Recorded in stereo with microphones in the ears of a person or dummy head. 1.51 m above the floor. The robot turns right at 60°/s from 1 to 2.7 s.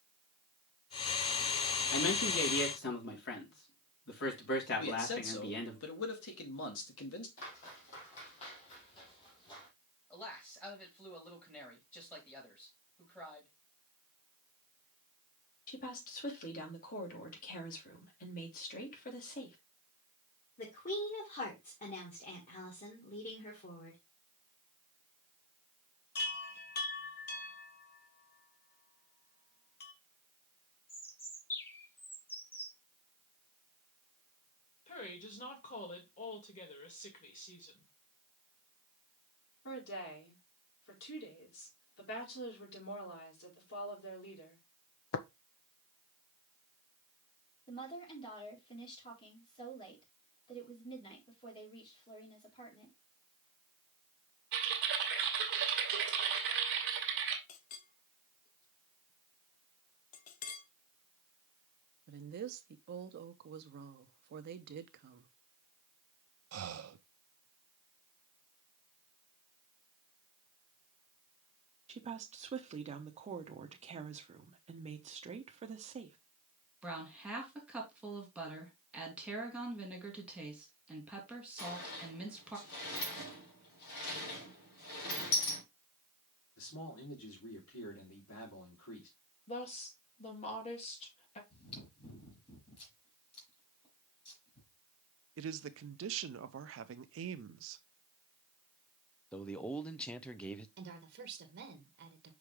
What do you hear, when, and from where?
1.9 s a man speaking: 65° left, 1.9 m; by 5.8 s 115° left, 1.9 m
4.8 s a man speaking: 80° left, 2 m
7.4 s footsteps: 45° left (ahead or behind), 4.5 m; by 9.7 s 20° left (ahead or behind), 3 m
10.1 s a man speaking: 10° left (ahead or behind), 4 m
15.7 s a woman speaking: 50° left (ahead or behind), 3 m
20.6 s a woman speaking: 45° left (ahead or behind), 2 m
26.1 s a chime: 60° left (ahead or behind), 1.2 m
30.9 s a bird: 15° left (ahead or behind), 1.3 m
34.9 s a woman speaking: 45° left (ahead or behind), 2 m
39.6 s a woman speaking: 60° left (ahead or behind), 4.5 m
45.1 s tapping: 75° left (ahead or behind), 0.7 m
47.7 s a woman speaking: 25° left (ahead or behind), 3 m
54.5 s typing on a keyboard: 60° right (ahead or behind), 1.8 m
57.5 s a clink: 45° left (ahead or behind), 0.8 m
62.1 s a woman speaking: 55° right (ahead or behind), 0.8 m
66.5 s breathing: 80° right, 0.6 m
71.9 s a woman speaking: 30° right (ahead or behind), 0.8 m
76.8 s a woman speaking: 5° right (ahead or behind), 3 m
81.6 s a sliding door: 60° left (ahead or behind), 4 m
86.6 s a man speaking: 80° left, 3.5 m
89.5 s a woman speaking: 35° left (ahead or behind), 2.5 m
91.5 s chewing: 35° left (ahead or behind), 4.5 m
95.4 s a man speaking: 70° right (ahead or behind), 0.7 m
99.3 s a man speaking: 5° left (ahead or behind), 0.7 m
100.8 s a woman speaking: 60° right (ahead or behind), 1.4 m